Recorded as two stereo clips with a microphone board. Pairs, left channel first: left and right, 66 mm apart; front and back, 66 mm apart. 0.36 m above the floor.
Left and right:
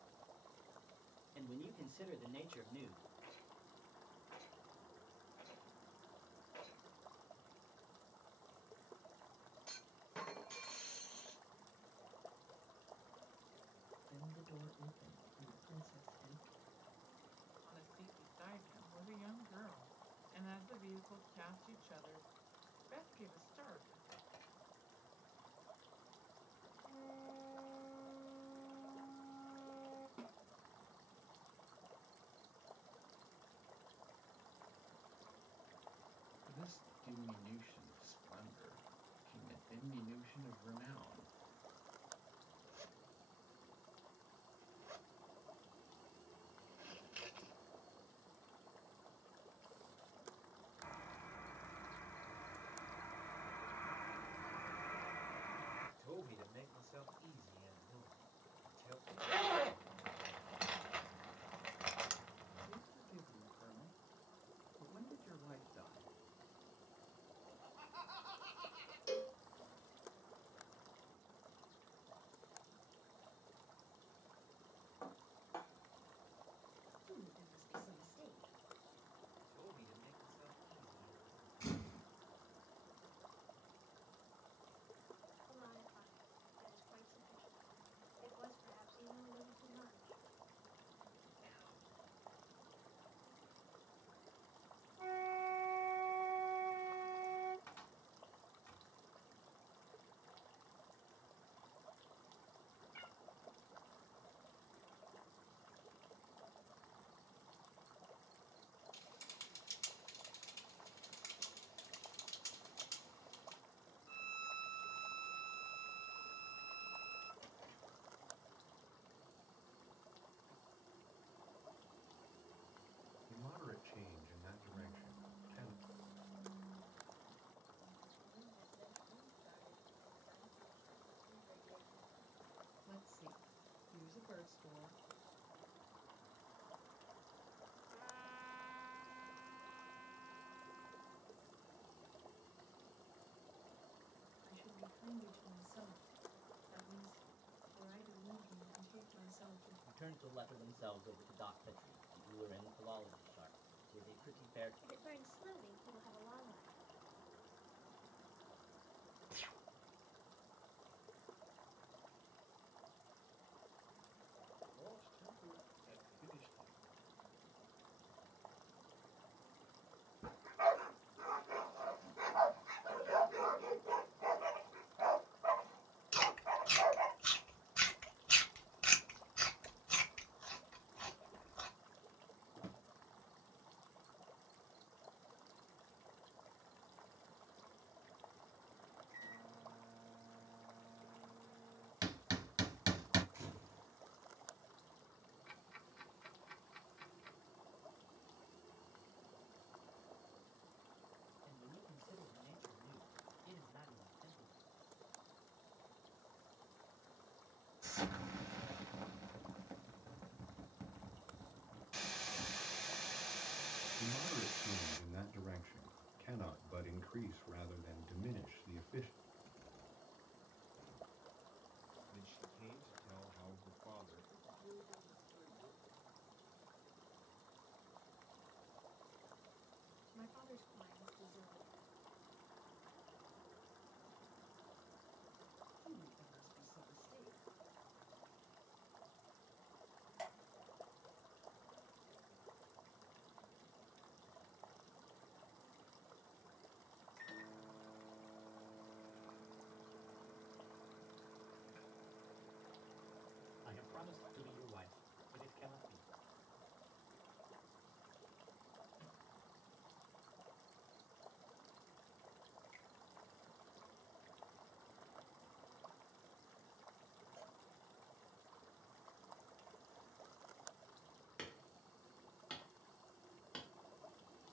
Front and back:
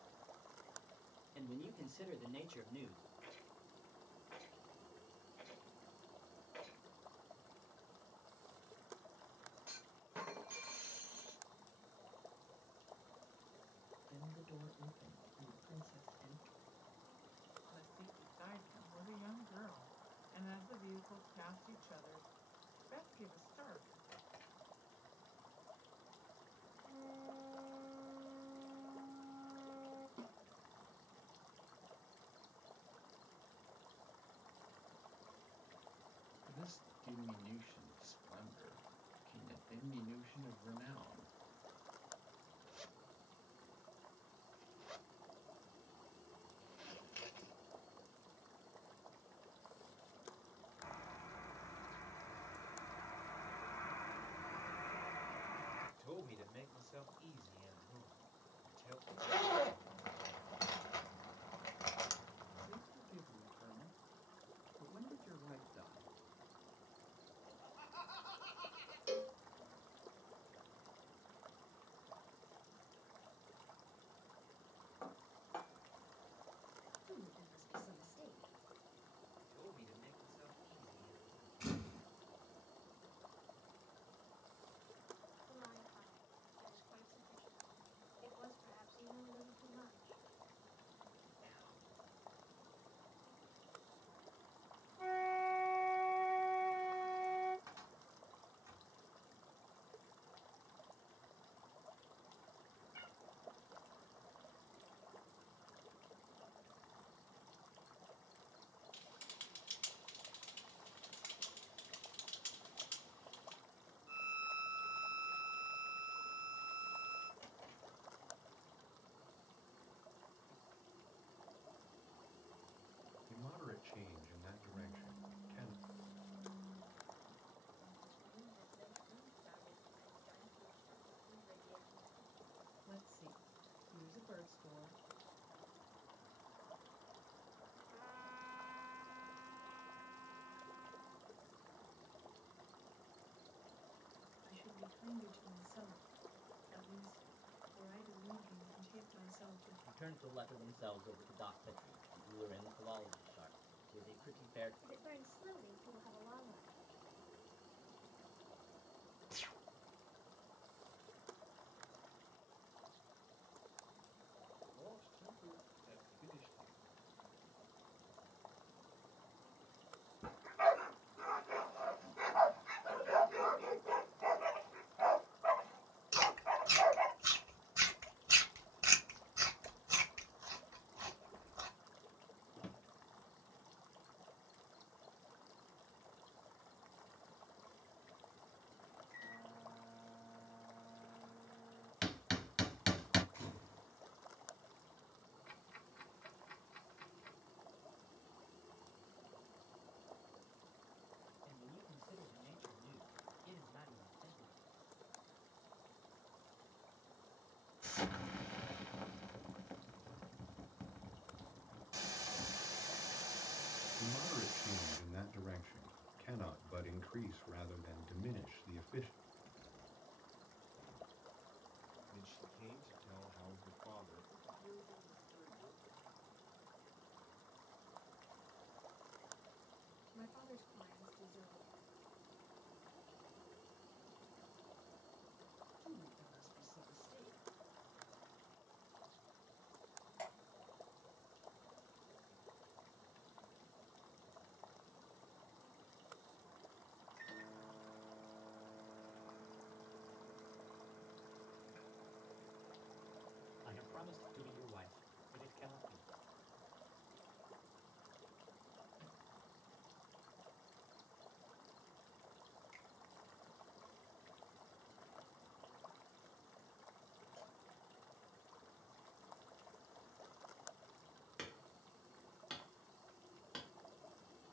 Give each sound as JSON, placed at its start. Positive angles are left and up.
{"t": 1.4, "sound": "a man speaking", "azimuth_deg": -115, "distance_m": 0.9}
{"t": 3.2, "sound": "a rattle", "azimuth_deg": 85, "distance_m": 1.0}
{"t": 9.7, "sound": "a clunk", "azimuth_deg": 150, "distance_m": 0.7}
{"t": 14.1, "sound": "a woman speaking", "azimuth_deg": 110, "distance_m": 1.4}
{"t": 17.6, "sound": "a woman speaking", "azimuth_deg": -20, "distance_m": 1.1}
{"t": 24.1, "sound": "a drawer", "azimuth_deg": 70, "distance_m": 1.6}
{"t": 26.8, "sound": "a flute", "azimuth_deg": 140, "distance_m": 0.6}
{"t": 30.2, "sound": "a snare drum", "azimuth_deg": -165, "distance_m": 0.6}
{"t": 36.5, "sound": "a man speaking", "azimuth_deg": 70, "distance_m": 1.6}
{"t": 42.7, "sound": "a zipper", "azimuth_deg": -105, "distance_m": 0.5}
{"t": 46.8, "sound": "scissors", "azimuth_deg": -35, "distance_m": 0.7}
{"t": 50.8, "sound": "a bird", "azimuth_deg": 40, "distance_m": 1.0}
{"t": 56.0, "sound": "a man speaking", "azimuth_deg": -95, "distance_m": 1.1}
{"t": 59.1, "sound": "a zipper", "azimuth_deg": -15, "distance_m": 0.6}
{"t": 62.7, "sound": "a man speaking", "azimuth_deg": 135, "distance_m": 0.9}
{"t": 67.4, "sound": "laughter", "azimuth_deg": -45, "distance_m": 2.0}
{"t": 69.1, "sound": "a cowbell", "azimuth_deg": 120, "distance_m": 1.2}
{"t": 75.0, "sound": "dishes clattering", "azimuth_deg": 55, "distance_m": 1.2}
{"t": 77.0, "sound": "a woman speaking", "azimuth_deg": -35, "distance_m": 1.4}
{"t": 79.5, "sound": "a man speaking", "azimuth_deg": -80, "distance_m": 2.0}
{"t": 81.6, "sound": "a camera shutter", "azimuth_deg": 85, "distance_m": 1.4}
{"t": 85.5, "sound": "a woman speaking", "azimuth_deg": -45, "distance_m": 2.0}
{"t": 91.4, "sound": "whispering", "azimuth_deg": -145, "distance_m": 1.4}
{"t": 95.0, "sound": "a flute", "azimuth_deg": -80, "distance_m": 0.7}
{"t": 97.7, "sound": "a cupboard door", "azimuth_deg": 140, "distance_m": 1.1}
{"t": 102.9, "sound": "a cat meowing", "azimuth_deg": 140, "distance_m": 1.3}
{"t": 108.9, "sound": "typing on a keyboard", "azimuth_deg": 60, "distance_m": 1.4}
{"t": 114.1, "sound": "a violin", "azimuth_deg": 130, "distance_m": 1.1}
{"t": 117.4, "sound": "a drawer", "azimuth_deg": -55, "distance_m": 2.0}
{"t": 123.3, "sound": "a man speaking", "azimuth_deg": -85, "distance_m": 1.6}
{"t": 124.7, "sound": "a pop", "azimuth_deg": -85, "distance_m": 1.7}
{"t": 128.2, "sound": "a woman speaking", "azimuth_deg": -75, "distance_m": 2.5}
{"t": 132.9, "sound": "a woman speaking", "azimuth_deg": 180, "distance_m": 1.3}
{"t": 137.9, "sound": "a trumpet", "azimuth_deg": -155, "distance_m": 0.9}
{"t": 144.4, "sound": "a woman speaking", "azimuth_deg": -80, "distance_m": 2.0}
{"t": 149.8, "sound": "a man speaking", "azimuth_deg": -120, "distance_m": 1.2}
{"t": 154.8, "sound": "a woman speaking", "azimuth_deg": 170, "distance_m": 1.0}
{"t": 159.3, "sound": "a gunshot", "azimuth_deg": -85, "distance_m": 0.5}
{"t": 164.6, "sound": "a man speaking", "azimuth_deg": 155, "distance_m": 0.8}
{"t": 170.2, "sound": "a dog barking", "azimuth_deg": -80, "distance_m": 1.6}
{"t": 176.1, "sound": "chewing", "azimuth_deg": 155, "distance_m": 1.1}
{"t": 182.6, "sound": "a drawer", "azimuth_deg": -70, "distance_m": 0.5}
{"t": 189.1, "sound": "a microwave", "azimuth_deg": -80, "distance_m": 2.0}
{"t": 192.0, "sound": "hammering", "azimuth_deg": -85, "distance_m": 0.7}
{"t": 193.3, "sound": "a camera shutter", "azimuth_deg": -55, "distance_m": 2.5}
{"t": 195.5, "sound": "ticking", "azimuth_deg": 15, "distance_m": 0.7}
{"t": 201.4, "sound": "a man speaking", "azimuth_deg": -70, "distance_m": 2.5}
{"t": 207.8, "sound": "an explosion", "azimuth_deg": -70, "distance_m": 1.0}
{"t": 211.9, "sound": "a hiss", "azimuth_deg": 170, "distance_m": 0.8}
{"t": 214.0, "sound": "a man speaking", "azimuth_deg": -70, "distance_m": 1.3}
{"t": 219.2, "sound": "a zipper", "azimuth_deg": -70, "distance_m": 1.6}
{"t": 222.1, "sound": "a man speaking", "azimuth_deg": -85, "distance_m": 1.1}
{"t": 224.3, "sound": "a man speaking", "azimuth_deg": -75, "distance_m": 1.6}
{"t": 230.1, "sound": "a woman speaking", "azimuth_deg": -45, "distance_m": 1.3}
{"t": 235.8, "sound": "a woman speaking", "azimuth_deg": 110, "distance_m": 1.2}
{"t": 240.2, "sound": "dripping", "azimuth_deg": -10, "distance_m": 1.3}
{"t": 247.2, "sound": "a microwave", "azimuth_deg": 30, "distance_m": 0.7}
{"t": 253.6, "sound": "a man speaking", "azimuth_deg": -70, "distance_m": 1.2}
{"t": 259.0, "sound": "a microwave", "azimuth_deg": 115, "distance_m": 1.0}
{"t": 262.7, "sound": "a finger snap", "azimuth_deg": 85, "distance_m": 0.9}
{"t": 267.4, "sound": "a cowbell", "azimuth_deg": -75, "distance_m": 1.7}
{"t": 271.4, "sound": "hammering", "azimuth_deg": 65, "distance_m": 1.0}